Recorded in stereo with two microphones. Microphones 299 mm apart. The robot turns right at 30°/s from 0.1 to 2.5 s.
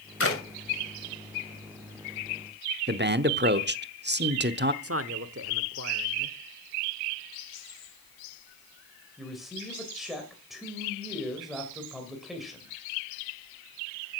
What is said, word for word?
The band approached, seemed to talk. Sonia looked at him inquiringly. You receive a check two years after publication.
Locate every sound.
0.2 s a clap: 50° left (ahead or behind), 2.5 m; by 0.4 s 40° left (ahead or behind), 2.5 m
2.9 s a man speaking: 35° right (ahead or behind), 1.0 m
4.8 s a man speaking: 50° right (ahead or behind), 1.0 m
9.2 s a man speaking: centre (ahead or behind), 3 m